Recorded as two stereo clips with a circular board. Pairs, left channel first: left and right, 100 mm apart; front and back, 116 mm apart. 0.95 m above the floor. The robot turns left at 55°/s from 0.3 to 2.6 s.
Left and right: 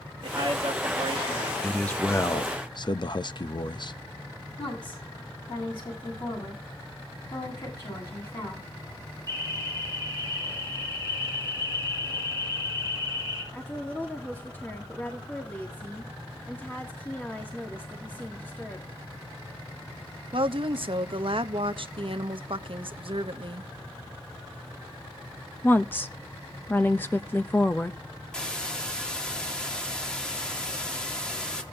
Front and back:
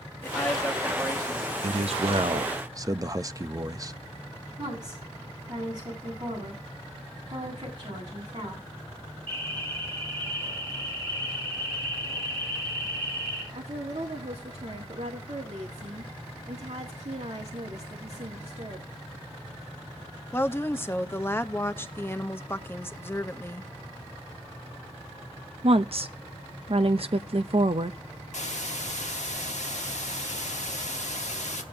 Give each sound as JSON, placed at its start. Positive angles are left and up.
{"t": 0.2, "sound": "a man speaking", "azimuth_deg": -70, "distance_m": 1.9}
{"t": 1.6, "sound": "a man speaking", "azimuth_deg": 175, "distance_m": 0.6}
{"t": 4.6, "sound": "a woman speaking", "azimuth_deg": 130, "distance_m": 8.5}
{"t": 9.3, "sound": "an alarm", "azimuth_deg": 145, "distance_m": 4.5}
{"t": 13.5, "sound": "a woman speaking", "azimuth_deg": 160, "distance_m": 1.7}
{"t": 20.3, "sound": "a woman speaking", "azimuth_deg": -70, "distance_m": 0.8}
{"t": 25.6, "sound": "a woman speaking", "azimuth_deg": 155, "distance_m": 0.6}
{"t": 28.3, "sound": "a hiss", "azimuth_deg": 5, "distance_m": 1.2}